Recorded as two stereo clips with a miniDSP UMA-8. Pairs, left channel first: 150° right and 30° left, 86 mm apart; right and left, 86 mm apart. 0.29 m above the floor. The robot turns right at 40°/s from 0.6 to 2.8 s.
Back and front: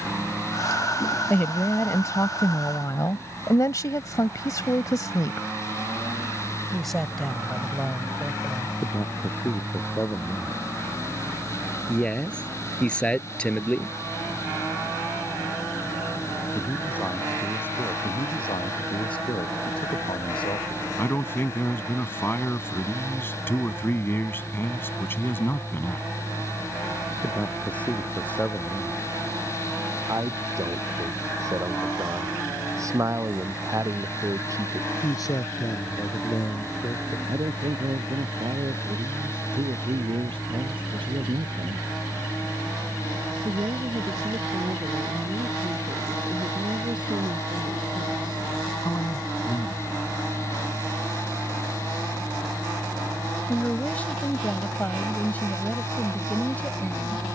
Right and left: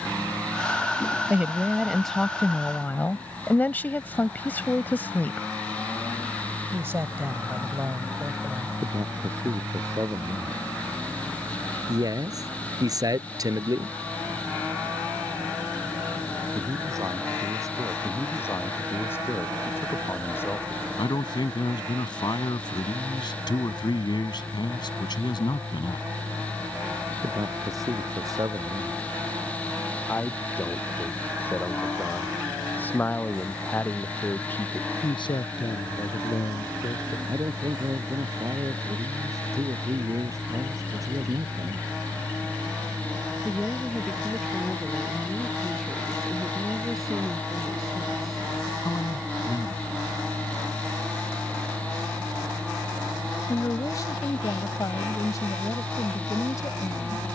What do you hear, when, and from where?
1.3 s a woman speaking: 155° left; by 5.5 s 145° right
6.7 s a man speaking: 125° left
8.8 s a man speaking: 145° left
11.9 s a man speaking: 135° left
16.6 s a man speaking: 145° left
18.0 s a man speaking: 155° right
21.0 s a man speaking: 90° right
27.2 s a man speaking: 135° left
30.1 s a man speaking: 20° right
35.0 s a man speaking: 105° right
37.3 s a man speaking: 45° left
43.5 s a woman speaking: straight ahead
48.8 s a man speaking: 120° right
53.5 s a woman speaking: 85° right